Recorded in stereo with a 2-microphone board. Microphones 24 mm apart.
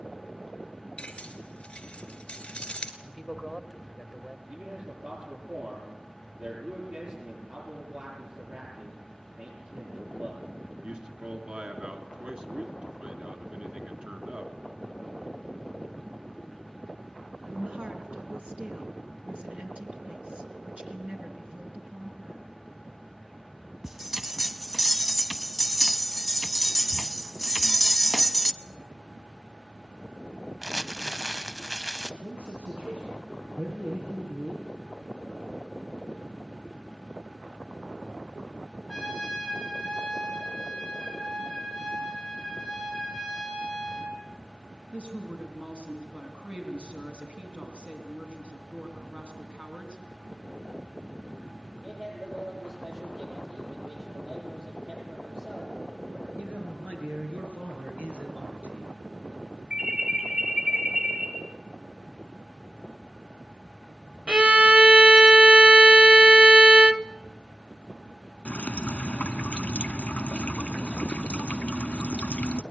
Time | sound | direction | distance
1.0 | cutlery clinking | 45° left (ahead or behind) | 2.5 m
3.0 | a man speaking | centre (ahead or behind) | 1.2 m
4.5 | a man speaking | 60° right (ahead or behind) | 7.5 m
10.8 | a man speaking | 50° right (ahead or behind) | 3.5 m
17.4 | a woman speaking | 60° right (ahead or behind) | 4 m
23.8 | a bell | 15° right (ahead or behind) | 0.7 m
30.6 | crumpling | 15° right (ahead or behind) | 0.7 m
32.2 | a man speaking | 60° right (ahead or behind) | 6 m
38.9 | a trumpet | 5° left (ahead or behind) | 6.5 m
44.9 | a woman speaking | 55° right (ahead or behind) | 3 m
51.8 | a man speaking | 60° right (ahead or behind) | 8 m
56.4 | a man speaking | 60° right (ahead or behind) | 5 m
59.7 | an alarm | 45° right (ahead or behind) | 7.5 m
64.3 | a violin | 40° right (ahead or behind) | 0.5 m
68.5 | dripping | 65° left (ahead or behind) | 0.6 m